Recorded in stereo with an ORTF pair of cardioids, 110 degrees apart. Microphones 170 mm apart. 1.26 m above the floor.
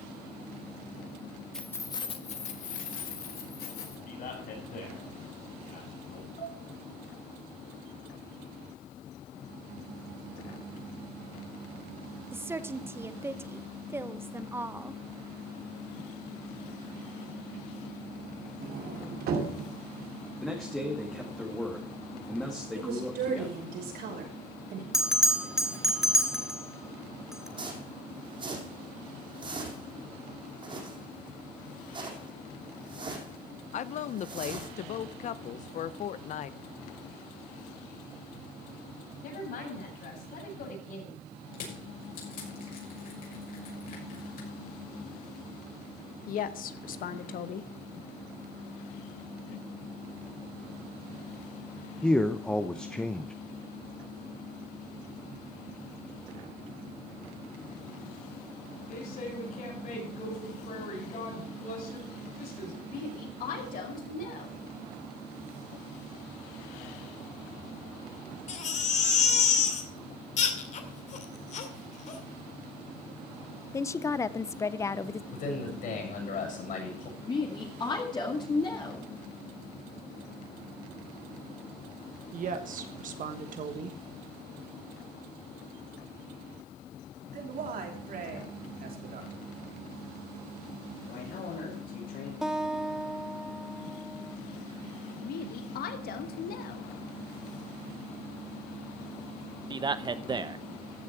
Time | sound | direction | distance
1.5 | keys jangling | straight ahead | 1.3 m
4.0 | a man speaking | 55° left | 7 m
6.4 | dishes clattering | 65° left | 7.5 m
12.3 | a woman speaking | 15° right | 0.9 m
18.6 | a sliding door | 65° right | 2.5 m
20.4 | a man speaking | straight ahead | 2 m
22.7 | a woman speaking | 70° right | 5.5 m
24.9 | a bell | 5° right | 1.9 m
27.6 | footsteps | 30° right | 4 m
33.7 | a woman speaking | 45° left | 0.5 m
39.2 | a woman speaking | 55° left | 7.5 m
41.5 | crushing | 60° left | 6 m
46.3 | a woman speaking | 55° left | 1.1 m
52.0 | a man speaking | 5° left | 0.6 m
58.9 | a woman speaking | 45° left | 6.5 m
62.8 | a woman speaking | 60° left | 5.5 m
68.5 | a baby crying | 45° left | 2.5 m
73.7 | a woman speaking | 15° left | 0.6 m
75.3 | a man speaking | 55° left | 7.5 m
77.2 | a woman speaking | 25° left | 2 m
82.3 | a woman speaking | 50° right | 1.5 m
87.3 | a man speaking | 60° right | 3.5 m
91.1 | a man speaking | 55° left | 6 m
92.4 | a guitar | 5° right | 1.1 m
95.2 | a woman speaking | 65° left | 1.5 m
99.7 | a man speaking | 25° right | 1.0 m